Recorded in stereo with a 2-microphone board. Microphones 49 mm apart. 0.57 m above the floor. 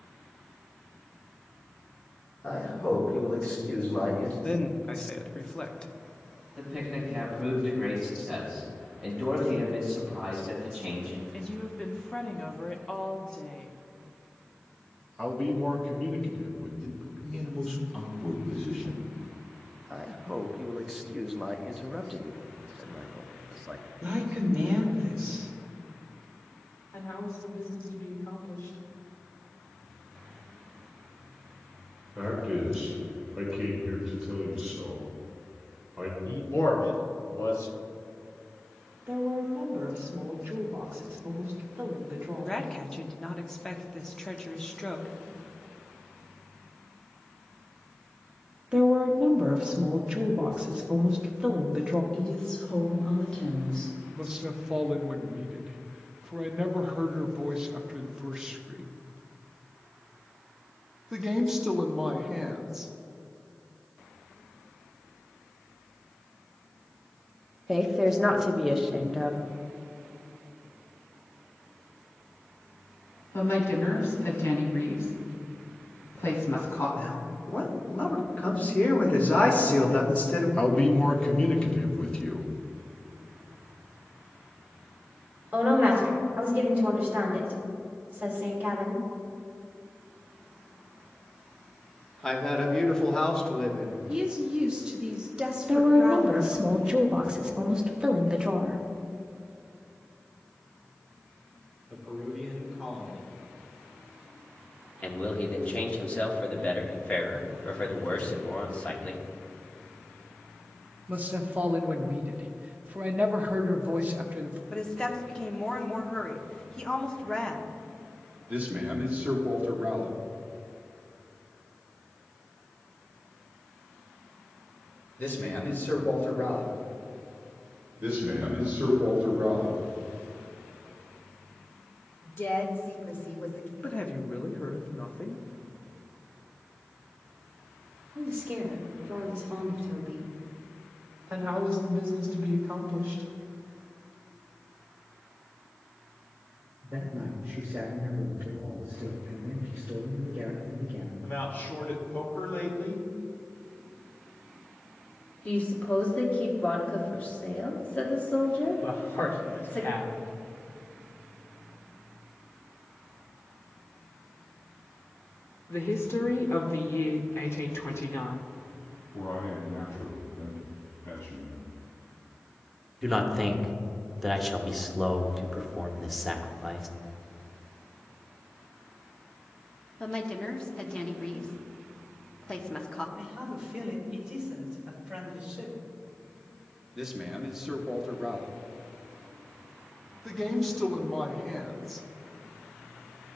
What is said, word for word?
I hope you will excuse my. Then I said, reflect. The picnic had proved a great success, and Dorothy had been surprised at the change in. And you have been fretting over it all day. I'll be more communicative when you put me in the most awkward position. I hope you will excuse my interrupting you, said Michael. It's like, I command this. And how is the business to be accomplished? Fact is, I came here to tell you so. I need Mormon was. There were a number of small jewel boxes almost filling the drawer. Ratcatcher did not expect this treacherous stroke. There were a number of small jewel boxes almost filling the drawer. Edith's home on the Thames must have fallen when needed, for I never heard her voice after the first scream. The game's still in my hands. Faith, there's not to be ashamed of. But my dinner's at Danny Reeves. Place must call out. What lover comes here with his eyes sealed up instead of... I'll be more communicative with you. Oh, no matter. I was given to understand it, says Saint Gavin. I've had a beautiful house to live in. He is used to these desperate There were a number of small jewel boxes almost filling the drawer. The Peruvian colony. And will he then change himself for the better and fairer, or for the worse and more unsightly? Must have fallen when needed, for I never heard her voice after the... But his steps became more and more hurried. He almost ran. This man is Sir Walter Raleigh. This man is Sir Walter Raleigh. This man is Sir Walter Raleigh. Dead secrecy was the key. But have you really heard nothing? I was scared before I was fond of Toby. And how is the business to be accomplished? That night, she sat in her room till all was still, and then she stole into the garret and began. I'm out short at poker lately. Do you suppose they keep vodka for sale? Said the soldier. The heartless cat. The history of the year eighteen twenty-nine. For I am natural, as you know. Do not think that I shall be slow to perform this sacrifice. But my dinner's at Danny Reeves. Place must call. I have a feeling it isn't a friendly ship. This man is Sir Walter Raleigh. The game's still in my hands.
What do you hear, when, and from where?
2.4 s a man speaking: 30° left (ahead or behind), 1.2 m
4.4 s a man speaking: 20° left (ahead or behind), 0.6 m
6.6 s a man speaking: 5° right (ahead or behind), 2.5 m
11.3 s a woman speaking: 15° left (ahead or behind), 0.6 m
15.2 s a man speaking: 5° left (ahead or behind), 1.9 m
16.8 s a man speaking: 5° left (ahead or behind), 1.4 m
19.9 s a man speaking: 5° right (ahead or behind), 0.6 m
24.0 s a woman speaking: 35° right (ahead or behind), 1.4 m
26.9 s a woman speaking: 55° left (ahead or behind), 2.0 m
32.1 s a man speaking: 15° right (ahead or behind), 1.5 m
36.2 s a man speaking: 70° left (ahead or behind), 2.5 m
39.1 s a woman speaking: 45° right (ahead or behind), 1.4 m
42.4 s a woman speaking: 10° left (ahead or behind), 0.7 m
48.7 s a woman speaking: 20° right (ahead or behind), 1.1 m
52.1 s a woman speaking: 15° left (ahead or behind), 1.2 m
54.1 s a man speaking: 15° right (ahead or behind), 0.6 m
61.1 s a woman speaking: 10° right (ahead or behind), 0.8 m
67.7 s a woman speaking: 10° right (ahead or behind), 0.8 m
73.3 s a woman speaking: 60° left (ahead or behind), 1.6 m
77.0 s a man speaking: 35° left (ahead or behind), 1.3 m
80.6 s a man speaking: 20° left (ahead or behind), 0.9 m
85.5 s a woman speaking: 35° right (ahead or behind), 2.5 m
92.2 s a man speaking: 15° left (ahead or behind), 1.0 m
94.1 s a woman speaking: 20° right (ahead or behind), 0.7 m
95.7 s a woman speaking: 20° right (ahead or behind), 0.9 m
101.9 s a man speaking: 5° right (ahead or behind), 1.8 m
105.0 s a man speaking: 25° left (ahead or behind), 1.1 m
111.1 s a man speaking: 35° right (ahead or behind), 0.7 m
114.7 s a woman speaking: 15° left (ahead or behind), 0.7 m
118.5 s a man speaking: 35° right (ahead or behind), 1.1 m
125.2 s a man speaking: 40° left (ahead or behind), 1.7 m
128.0 s a man speaking: 40° right (ahead or behind), 1.9 m
132.2 s a woman speaking: 45° left (ahead or behind), 1.3 m
133.8 s a woman speaking: 35° left (ahead or behind), 0.7 m
138.2 s a woman speaking: 35° right (ahead or behind), 1.6 m
141.3 s a woman speaking: 35° right (ahead or behind), 2 m
146.8 s a man speaking: 45° right (ahead or behind), 1.7 m
151.2 s a man speaking: 45° left (ahead or behind), 1.5 m
155.4 s a woman speaking: 30° left (ahead or behind), 1.2 m
158.8 s a man speaking: 50° left (ahead or behind), 1.5 m
165.7 s a woman speaking: 60° left (ahead or behind), 1.2 m
169.1 s a man speaking: 65° left (ahead or behind), 1.6 m
173.0 s a man speaking: centre (ahead or behind), 0.9 m
180.0 s a woman speaking: 20° left (ahead or behind), 0.8 m
183.2 s a man speaking: 20° right (ahead or behind), 1.8 m
186.9 s a man speaking: 10° right (ahead or behind), 0.9 m
190.2 s a woman speaking: 5° left (ahead or behind), 1.0 m